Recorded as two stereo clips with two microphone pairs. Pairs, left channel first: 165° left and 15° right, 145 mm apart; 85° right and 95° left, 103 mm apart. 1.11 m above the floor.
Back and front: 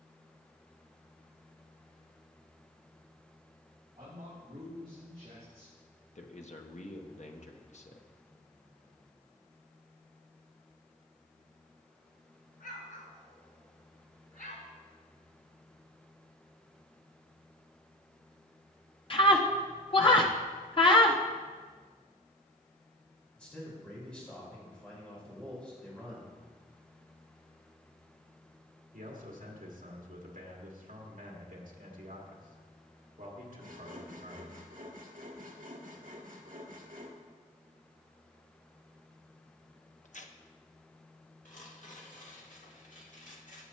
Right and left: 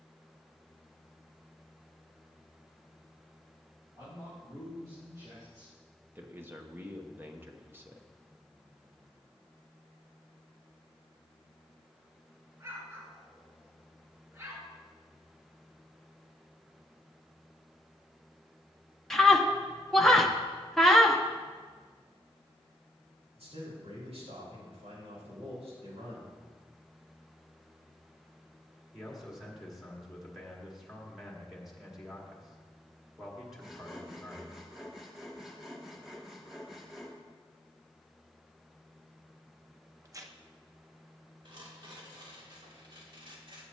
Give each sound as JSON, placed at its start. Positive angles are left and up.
{"t": 4.0, "sound": "a man speaking", "azimuth_deg": 45, "distance_m": 4.5}
{"t": 6.2, "sound": "a man speaking", "azimuth_deg": 165, "distance_m": 1.0}
{"t": 12.6, "sound": "an explosion", "azimuth_deg": 160, "distance_m": 2.0}
{"t": 19.1, "sound": "a scream", "azimuth_deg": -165, "distance_m": 0.9}
{"t": 23.4, "sound": "a man speaking", "azimuth_deg": 85, "distance_m": 5.0}
{"t": 28.9, "sound": "a man speaking", "azimuth_deg": 10, "distance_m": 1.9}
{"t": 33.6, "sound": "sawing", "azimuth_deg": 10, "distance_m": 1.6}
{"t": 40.0, "sound": "tearing paper", "azimuth_deg": 150, "distance_m": 0.7}
{"t": 41.5, "sound": "tearing paper", "azimuth_deg": 135, "distance_m": 1.7}